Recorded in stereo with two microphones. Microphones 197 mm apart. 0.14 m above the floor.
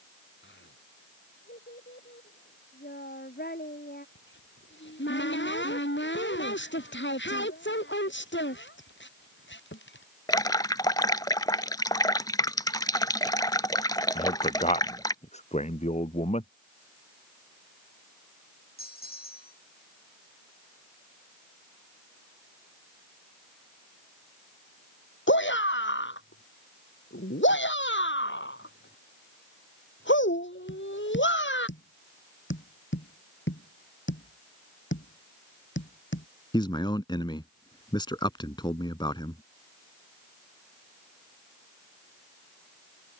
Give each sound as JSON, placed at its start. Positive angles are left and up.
{"t": 0.4, "sound": "a child speaking", "side_deg": 70}
{"t": 4.2, "sound": "a cupboard door", "side_deg": 65}
{"t": 10.3, "sound": "dripping", "side_deg": 20}
{"t": 14.2, "sound": "a man speaking", "side_deg": 35}
{"t": 18.8, "sound": "a bell", "side_deg": 50}
{"t": 25.3, "sound": "a shout", "side_deg": 70}
{"t": 30.7, "sound": "tapping", "side_deg": 70}
{"t": 36.5, "sound": "a man speaking", "side_deg": 25}